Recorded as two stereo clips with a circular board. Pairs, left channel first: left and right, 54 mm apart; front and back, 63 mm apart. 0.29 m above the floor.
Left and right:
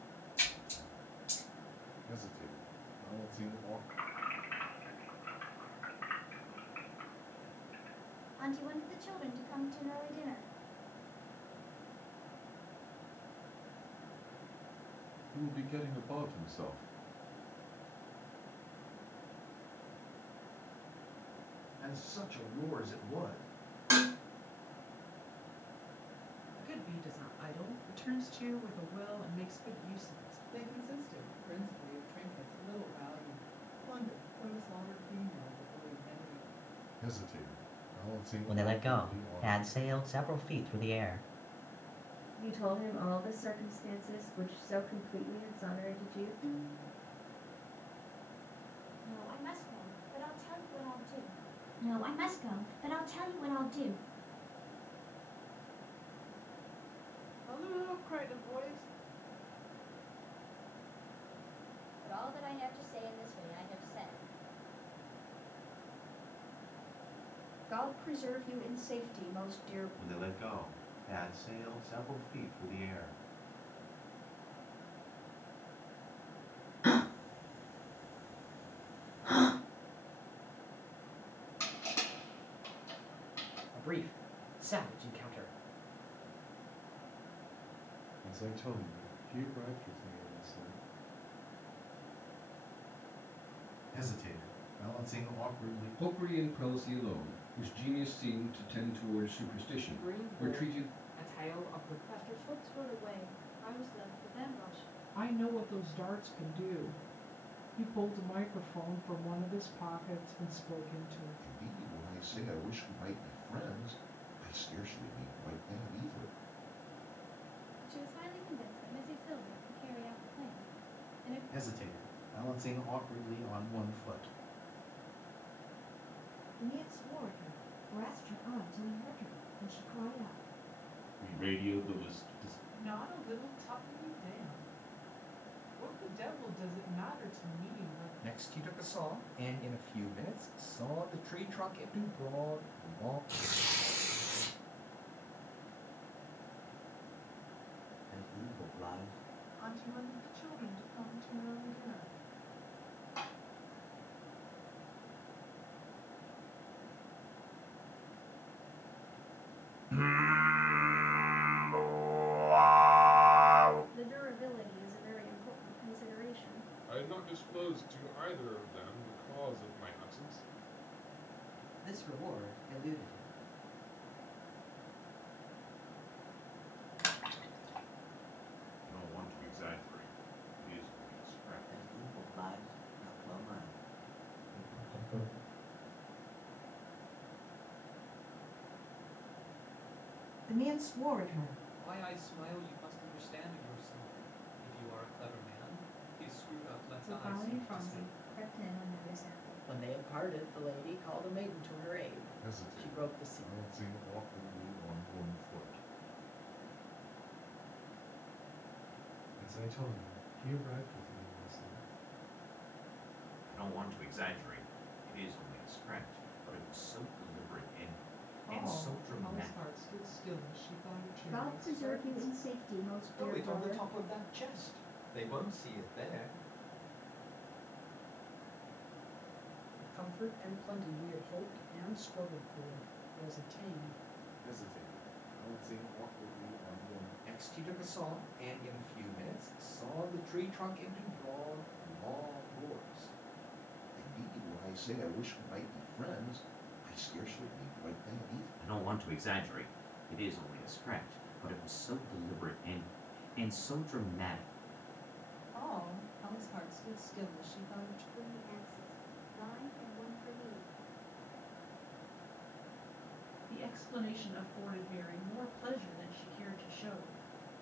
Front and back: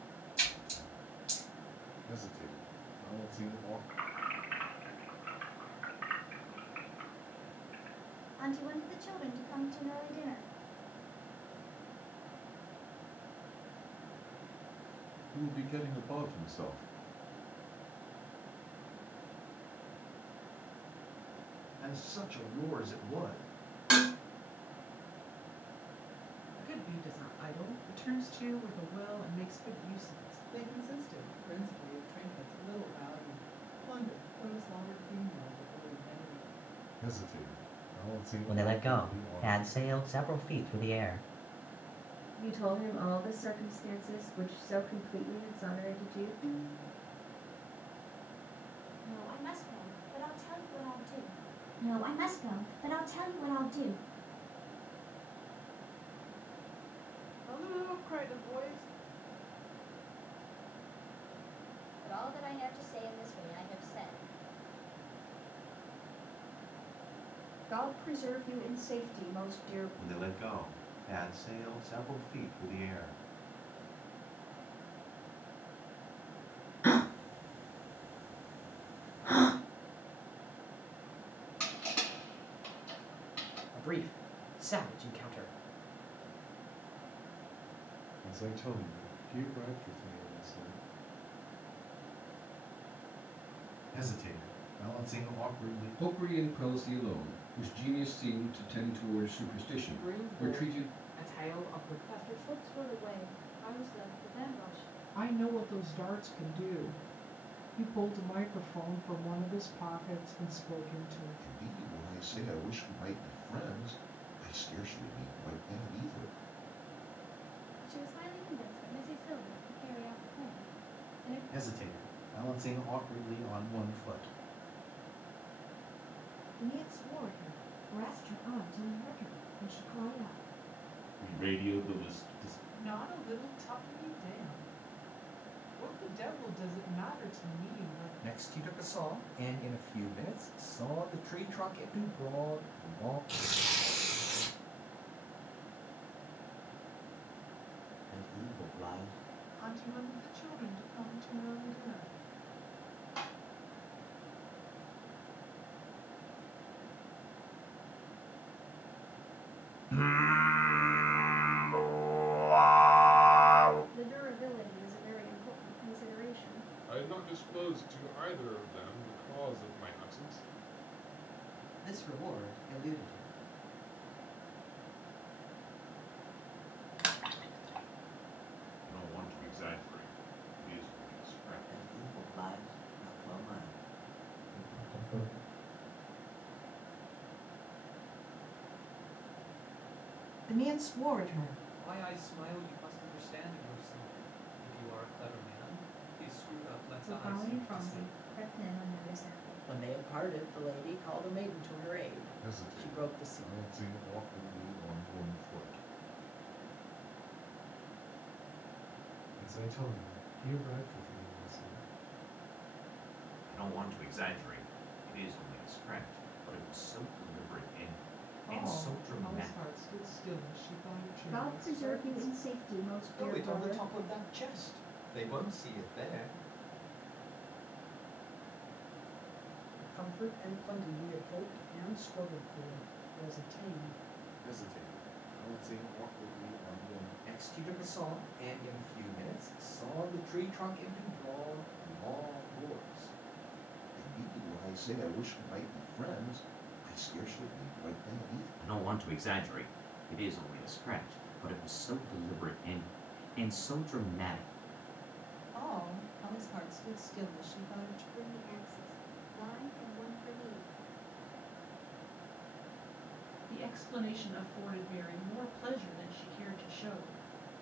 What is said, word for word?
hesitated. I don't see it walk. Auntie wanted the children to come to an early dinner. He will be getting about himself. And such a roar as it was. A good bee does not idle, returns to with a will and makes good use of it. They consisted principally of trinkets of little value, plunder from a slaughtered female devoted Henry. Hesitated. When they let go, Anne sailed several feet through the air. You told him all the circumstances which so completely exonerated you? No, I must go, but I'll tell you what I'll do. No, I must go, but I'll tell you what I'll do. Hello, cried a voice. But all that I have to say in this way I have said. God preserve you in safety, most dear. When they let go, Anne sailed several feet through the air. A brief, savage encounter. As I tell you, he arrived with me in this night. Hesitated, balancing awkwardly. Popery and prelacy alone, which genius seemed to tend towards superstition, were treated. A tale of the after folks rode away, I was left with Ambrose. I know what those darts can do. He pulled a microphone from one of his pockets and spoke into it. Indeed, when I say I wish we might be friends, I scarcely mean right that either. She was highly convinced that Missus Silver could carry out the plan. And it hesitated, balancing awkwardly on one foot. And yet swore at her, or asked her aunt to let her, and she cried out. We radioed the list. Not a little tuppeny down. What the devil does it matter to me what... Next he took a saw, and in a few minutes sawed the tree trunk into broad, long... and evil blood. Auntie wanted the children to come to an early dinner. The durability is a very important consideration. I had not disclosed to either of them the cause of my absence. This reward eluded him. I don't want to exaggerate. It is only a scrap. And evil blood, not flow around. The man swore at her. Why I smile you must understand of yourself. If you are a clever man, he's screwed up left so eye seems to say. Crept in on notice after. When they had parted, the lady called a maiden to her aid. Hesitated. She broke the seal. Balancing awkwardly on one foot. As I told you, he arrived with me last night. I don't want to exaggerate. It is only a scratch, but it was so deliberate and and oh, so dramatic. Alice's heart stood still as she thought of Cherry. God preserve you in safety, most dear brother. Throw it on the top of that chest. They won't see it there. The comfort and plenty we had hoped and struggled for was attained. Hesitated, balancing awkwardly on one. Next he took a saw, and in a few minutes sawed the tree trunk into broad, long boards. Indeed, when I say I wish we might be friends, I scarcely mean right that either. I don't want to exaggerate. It is only a scratch, but it was so deliberate and and so dramatic. Oh, Alice's heart stood still as she thought of three axes, thine and one for me. The explanation afforded Mary more pleasure than she cared to show.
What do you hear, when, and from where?
0.4 s a splash: 70° left, 2 m
2.1 s a man speaking: 65° left, 2.0 m
3.9 s keys jangling: 100° left, 2.0 m
8.4 s a woman speaking: 140° right, 1.1 m
15.3 s a man speaking: 100° right, 1.5 m
21.8 s a man speaking: 110° left, 2.5 m
23.9 s dishes clattering: 105° right, 1.4 m
26.6 s a woman speaking: 10° left, 1.4 m
30.5 s a woman speaking: 115° right, 1.5 m
37.0 s a man speaking: straight ahead, 0.9 m
38.5 s a man speaking: 30° left, 0.9 m
42.4 s a woman speaking: 65° left, 2.5 m
46.4 s a guitar: 70° left, 3 m
49.0 s a woman speaking: 85° left, 1.8 m
51.8 s a woman speaking: 160° right, 1.8 m
57.5 s a woman speaking: 145° left, 1.0 m
62.0 s a woman speaking: 70° right, 1.1 m
67.7 s a woman speaking: 145° right, 1.2 m
70.0 s a man speaking: 105° left, 1.6 m
76.8 s a gasp: 55° left, 0.6 m
81.6 s crushing: 75° left, 3 m
83.7 s a man speaking: 105° right, 1.2 m
88.2 s a man speaking: 120° right, 1.5 m
93.9 s a man speaking: 115° left, 2 m
96.0 s a man speaking: 60° left, 2 m
99.9 s a woman speaking: 85° left, 2.0 m
102.1 s a woman speaking: 35° left, 1.3 m
105.2 s a woman speaking: 65° left, 2.0 m
111.4 s a man speaking: 105° right, 2.0 m
117.8 s a woman speaking: 95° right, 1.4 m
121.5 s a man speaking: 115° left, 2 m
126.6 s a woman speaking: 65° left, 3 m
131.2 s a man speaking: 55° left, 1.4 m
132.7 s a woman speaking: 65° right, 1.0 m
138.2 s a man speaking: 45° left, 1.3 m
143.3 s tearing paper: 85° left, 1.8 m
148.1 s a man speaking: 80° left, 2.5 m
149.6 s a woman speaking: 95° left, 1.6 m
153.2 s tapping: 100° left, 3 m
159.9 s singing: 55° right, 0.6 m
163.9 s a woman speaking: 130° left, 1.9 m
166.9 s a man speaking: 65° left, 1.0 m
171.8 s a man speaking: 100° right, 2 m
177.0 s a splash: 115° left, 0.8 m
178.8 s a man speaking: 65° left, 3 m
181.7 s a man speaking: 120° right, 1.5 m
184.5 s laughter: 125° right, 1.6 m
190.5 s a woman speaking: 95° right, 1.9 m
191.8 s a man speaking: 145° left, 1.0 m
197.0 s a woman speaking: 120° left, 1.4 m
199.7 s a man speaking: 85° left, 1.1 m
202.4 s a man speaking: 110° left, 2.5 m
209.4 s a man speaking: 150° right, 2 m
213.5 s a man speaking: 125° right, 1.6 m
218.5 s a woman speaking: 50° left, 1.6 m
221.3 s a woman speaking: 70° left, 3 m
223.2 s a man speaking: 100° left, 1.7 m
229.8 s a woman speaking: 10° right, 0.9 m
234.4 s a man speaking: 95° left, 3 m
237.2 s a man speaking: 140° right, 1.7 m
244.0 s a man speaking: 135° left, 1.7 m
248.6 s a man speaking: 95° left, 2 m
255.5 s a woman speaking: 100° left, 1.5 m
258.1 s a woman speaking: 90° left, 2.5 m
263.5 s a woman speaking: 100° left, 3 m